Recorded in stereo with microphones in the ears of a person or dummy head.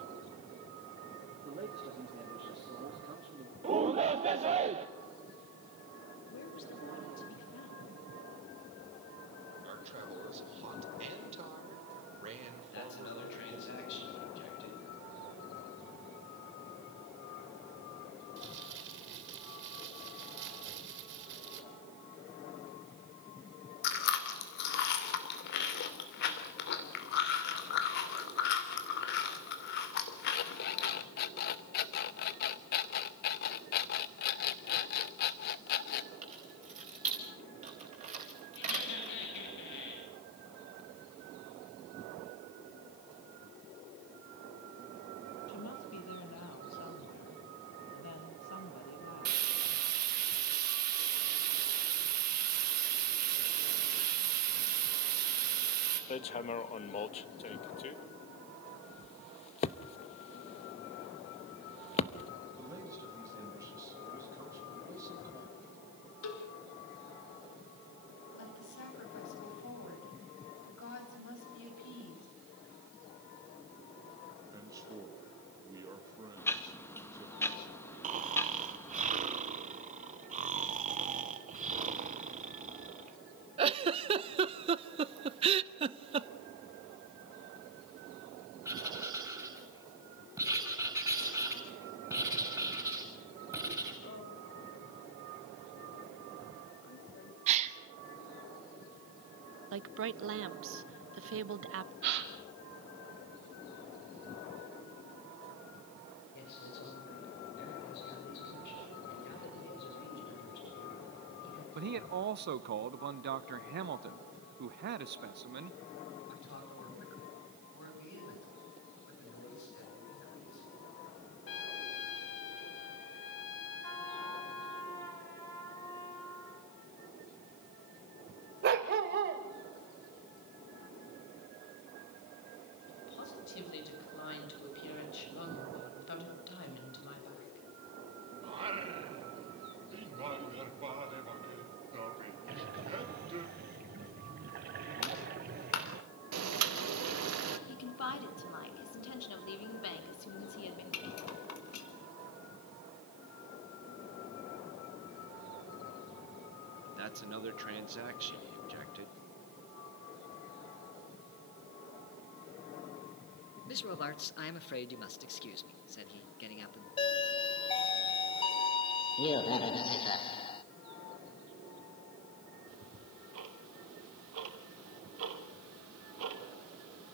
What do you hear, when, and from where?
1.4 s a man speaking: 35° right (ahead or behind), 3.5 m
3.6 s a shout: 40° right (ahead or behind), 0.7 m
6.3 s a woman speaking: 75° left (ahead or behind), 2 m
9.6 s a man speaking: 30° right (ahead or behind), 5.5 m
12.6 s a man speaking: 70° left (ahead or behind), 9.5 m
18.4 s crumpling: 60° right (ahead or behind), 4.5 m
23.8 s chewing: 55° left (ahead or behind), 2.5 m
30.3 s an alarm clock: 35° left (ahead or behind), 0.6 m
36.2 s keys jangling: 40° right (ahead or behind), 4 m
38.6 s laughter: 65° left (ahead or behind), 9 m
45.5 s a woman speaking: 75° left (ahead or behind), 1.9 m
49.2 s frying: 50° right (ahead or behind), 2 m
56.1 s hammering: 40° left (ahead or behind), 0.7 m
62.6 s a man speaking: 15° right (ahead or behind), 6 m
66.2 s a cowbell: 75° left (ahead or behind), 5 m
68.3 s a woman speaking: 65° left (ahead or behind), 7 m
74.5 s a man speaking: 15° right (ahead or behind), 1.8 m
76.4 s ticking: 10° left (ahead or behind), 1.9 m
78.0 s snoring: 40° right (ahead or behind), 0.9 m
83.6 s a giggle: 25° right (ahead or behind), 0.7 m
88.6 s writing: 20° right (ahead or behind), 6.5 m
94.0 s a woman speaking: 50° left (ahead or behind), 2.5 m
97.5 s a gasp: 35° right (ahead or behind), 1.9 m
99.7 s a woman speaking: 60° right (ahead or behind), 0.5 m
102.0 s a gasp: 55° right (ahead or behind), 3.5 m
106.3 s a man speaking: 60° left (ahead or behind), 5.5 m
111.8 s a man speaking: 55° right (ahead or behind), 0.7 m
116.3 s a man speaking: 60° left (ahead or behind), 8 m
121.5 s a trumpet: 65° left (ahead or behind), 2 m
123.8 s a trumpet: 15° left (ahead or behind), 6 m
128.6 s a dog barking: 45° right (ahead or behind), 1.4 m
132.9 s a woman speaking: 70° left (ahead or behind), 6 m
138.4 s singing: 25° right (ahead or behind), 2.5 m
142.5 s breathing: 40° right (ahead or behind), 0.6 m
145.0 s a clap: 80° left, 3.5 m
146.3 s boiling: 80° right, 2.5 m
147.7 s a woman speaking: 80° left, 3 m
150.9 s a rattle: 85° left, 2.5 m
156.8 s a man speaking: 65° right (ahead or behind), 1.0 m
163.7 s a man speaking: 55° left (ahead or behind), 1.2 m
167.0 s a doorbell: 30° left (ahead or behind), 0.6 m
172.7 s ticking: 80° right, 2.5 m